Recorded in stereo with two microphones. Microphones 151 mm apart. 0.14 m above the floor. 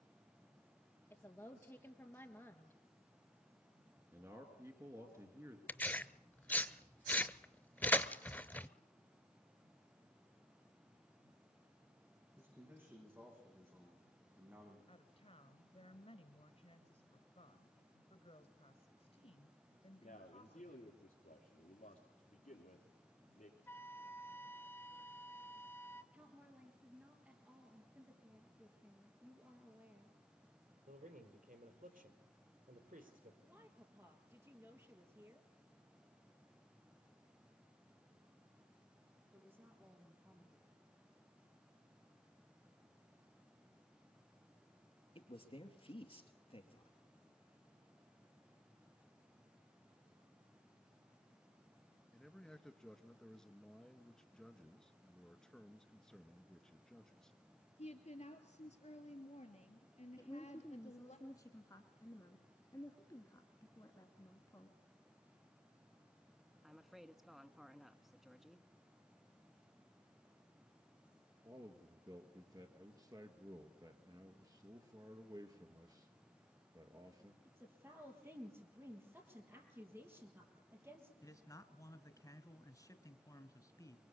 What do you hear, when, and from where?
1.1 s a woman speaking: 15° left (ahead or behind), 2.5 m
4.1 s a man speaking: 20° right (ahead or behind), 2.5 m
5.7 s tearing paper: 10° left (ahead or behind), 0.7 m
12.4 s a man speaking: 15° right (ahead or behind), 6.5 m
14.9 s a woman speaking: 40° left (ahead or behind), 1.7 m
20.0 s a man speaking: 55° left (ahead or behind), 4 m
23.7 s a flute: 15° left (ahead or behind), 0.7 m
26.1 s a woman speaking: 10° right (ahead or behind), 3 m
30.9 s a man speaking: 65° right (ahead or behind), 4 m
33.4 s a woman speaking: 15° right (ahead or behind), 3 m
39.3 s a woman speaking: 15° right (ahead or behind), 5.5 m
45.1 s a woman speaking: 40° left (ahead or behind), 2.5 m
52.1 s a man speaking: 5° left (ahead or behind), 1.6 m
57.8 s a woman speaking: 50° left (ahead or behind), 2 m
60.2 s a woman speaking: 20° left (ahead or behind), 1.5 m
66.6 s a woman speaking: centre (ahead or behind), 1.0 m
71.5 s a man speaking: 25° right (ahead or behind), 2.5 m
77.5 s a woman speaking: 15° right (ahead or behind), 4 m
81.2 s a man speaking: 20° left (ahead or behind), 1.2 m